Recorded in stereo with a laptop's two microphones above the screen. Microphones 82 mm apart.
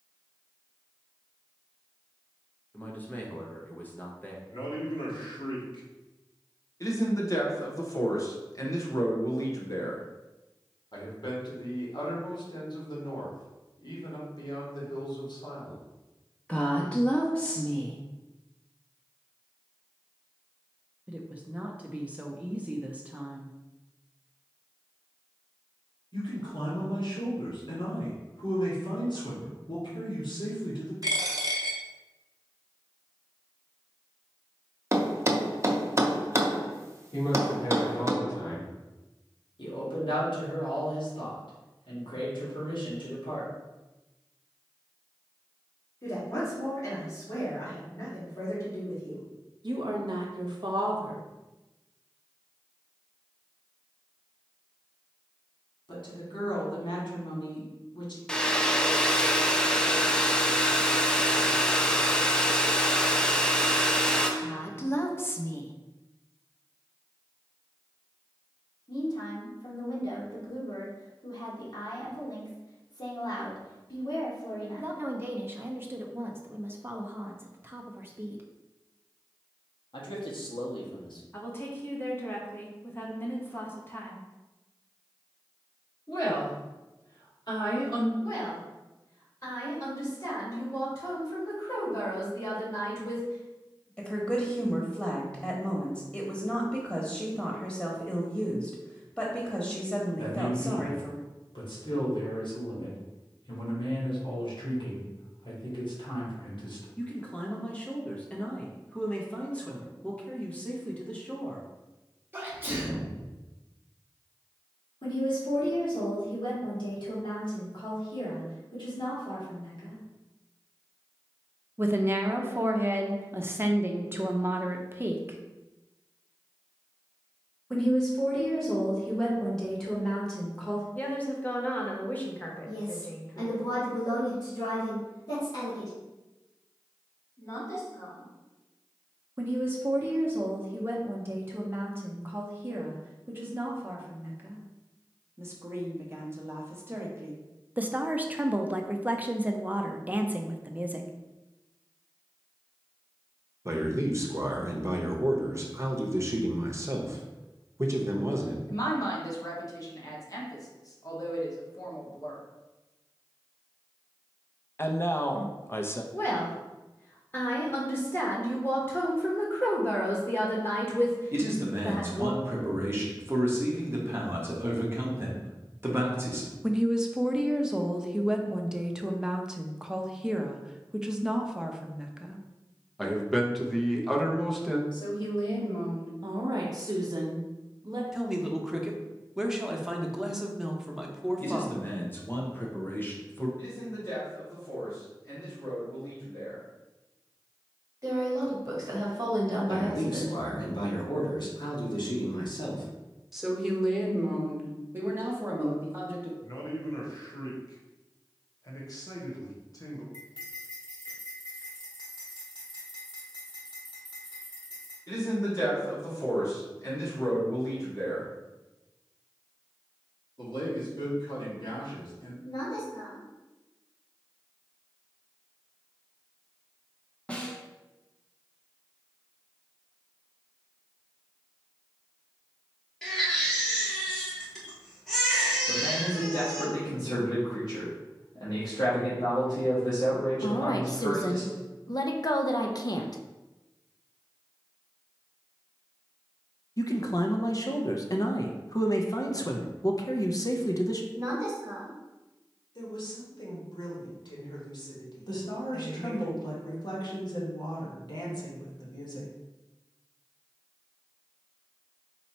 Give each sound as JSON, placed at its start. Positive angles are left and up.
{"t": 2.7, "sound": "a man speaking", "side_deg": 25, "distance_m": 0.8}
{"t": 4.5, "sound": "a man speaking", "side_deg": 80, "distance_m": 1.5}
{"t": 6.8, "sound": "a man speaking", "side_deg": 45, "distance_m": 0.8}
{"t": 10.9, "sound": "a man speaking", "side_deg": 65, "distance_m": 1.5}
{"t": 16.5, "sound": "a woman speaking", "side_deg": 10, "distance_m": 0.7}
{"t": 21.1, "sound": "a woman speaking", "side_deg": -20, "distance_m": 0.6}
{"t": 26.1, "sound": "a man speaking", "side_deg": 75, "distance_m": 2.0}
{"t": 31.0, "sound": "a dropped coin", "side_deg": -50, "distance_m": 0.7}
{"t": 34.9, "sound": "a thud", "side_deg": -35, "distance_m": 0.5}
{"t": 37.1, "sound": "a man speaking", "side_deg": 70, "distance_m": 2.0}
{"t": 39.6, "sound": "a man speaking", "side_deg": 75, "distance_m": 1.7}
{"t": 46.0, "sound": "a woman speaking", "side_deg": 45, "distance_m": 1.7}
{"t": 49.6, "sound": "a woman speaking", "side_deg": -60, "distance_m": 0.9}
{"t": 55.9, "sound": "a woman speaking", "side_deg": 70, "distance_m": 2.0}
{"t": 58.3, "sound": "a hair dryer", "side_deg": 10, "distance_m": 0.6}
{"t": 64.4, "sound": "a woman speaking", "side_deg": 30, "distance_m": 0.7}
{"t": 68.9, "sound": "a woman speaking", "side_deg": 60, "distance_m": 1.5}
{"t": 74.8, "sound": "a woman speaking", "side_deg": -30, "distance_m": 0.5}
{"t": 79.9, "sound": "a man speaking", "side_deg": 80, "distance_m": 1.2}
{"t": 81.3, "sound": "a woman speaking", "side_deg": 30, "distance_m": 0.9}
{"t": 86.1, "sound": "a woman speaking", "side_deg": 60, "distance_m": 2.5}
{"t": 88.2, "sound": "a woman speaking", "side_deg": 45, "distance_m": 2.0}
{"t": 94.0, "sound": "a woman speaking", "side_deg": 10, "distance_m": 1.2}
{"t": 100.2, "sound": "a man speaking", "side_deg": 75, "distance_m": 2.0}
{"t": 107.0, "sound": "a man speaking", "side_deg": 15, "distance_m": 0.7}
{"t": 112.3, "sound": "a sneeze", "side_deg": -25, "distance_m": 0.9}
{"t": 115.0, "sound": "a woman speaking", "side_deg": 80, "distance_m": 2.5}
{"t": 121.8, "sound": "a woman speaking", "side_deg": -30, "distance_m": 0.7}
{"t": 127.7, "sound": "a woman speaking", "side_deg": 5, "distance_m": 1.2}
{"t": 130.9, "sound": "a woman speaking", "side_deg": 20, "distance_m": 1.1}
{"t": 132.7, "sound": "a woman speaking", "side_deg": 60, "distance_m": 1.6}
{"t": 137.4, "sound": "a woman speaking", "side_deg": 40, "distance_m": 1.4}
{"t": 139.4, "sound": "a woman speaking", "side_deg": -25, "distance_m": 0.7}
{"t": 145.4, "sound": "a woman speaking", "side_deg": -30, "distance_m": 0.8}
{"t": 147.8, "sound": "a woman speaking", "side_deg": -20, "distance_m": 0.5}
{"t": 153.7, "sound": "a man speaking", "side_deg": -35, "distance_m": 0.8}
{"t": 158.7, "sound": "a woman speaking", "side_deg": 45, "distance_m": 1.2}
{"t": 164.8, "sound": "a man speaking", "side_deg": 30, "distance_m": 0.5}
{"t": 166.1, "sound": "a woman speaking", "side_deg": 30, "distance_m": 1.1}
{"t": 171.3, "sound": "a man speaking", "side_deg": -30, "distance_m": 1.0}
{"t": 176.6, "sound": "a woman speaking", "side_deg": -10, "distance_m": 0.7}
{"t": 183.0, "sound": "a man speaking", "side_deg": 0, "distance_m": 0.6}
{"t": 184.9, "sound": "a woman speaking", "side_deg": 70, "distance_m": 1.6}
{"t": 186.2, "sound": "a woman speaking", "side_deg": -50, "distance_m": 0.6}
{"t": 188.1, "sound": "a man speaking", "side_deg": -5, "distance_m": 0.9}
{"t": 191.4, "sound": "a man speaking", "side_deg": 25, "distance_m": 0.9}
{"t": 193.6, "sound": "a man speaking", "side_deg": 40, "distance_m": 1.4}
{"t": 198.0, "sound": "a woman speaking", "side_deg": -40, "distance_m": 1.3}
{"t": 199.7, "sound": "a man speaking", "side_deg": 65, "distance_m": 1.4}
{"t": 203.3, "sound": "a woman speaking", "side_deg": -5, "distance_m": 1.2}
{"t": 204.9, "sound": "a man speaking", "side_deg": -25, "distance_m": 0.9}
{"t": 206.4, "sound": "a man speaking", "side_deg": 50, "distance_m": 0.8}
{"t": 210.1, "sound": "cutlery clinking", "side_deg": 75, "distance_m": 1.5}
{"t": 215.1, "sound": "a man speaking", "side_deg": 40, "distance_m": 2.5}
{"t": 220.4, "sound": "a man speaking", "side_deg": 75, "distance_m": 1.9}
{"t": 222.4, "sound": "a woman speaking", "side_deg": 70, "distance_m": 1.7}
{"t": 227.3, "sound": "a snare drum", "side_deg": 15, "distance_m": 0.6}
{"t": 233.0, "sound": "a baby crying", "side_deg": 10, "distance_m": 1.1}
{"t": 235.7, "sound": "a man speaking", "side_deg": 65, "distance_m": 1.4}
{"t": 240.4, "sound": "a woman speaking", "side_deg": 50, "distance_m": 0.6}
{"t": 246.8, "sound": "a man speaking", "side_deg": 45, "distance_m": 0.6}
{"t": 251.1, "sound": "a woman speaking", "side_deg": -40, "distance_m": 1.4}
{"t": 252.8, "sound": "a woman speaking", "side_deg": 65, "distance_m": 1.7}
{"t": 255.3, "sound": "a woman speaking", "side_deg": 60, "distance_m": 1.4}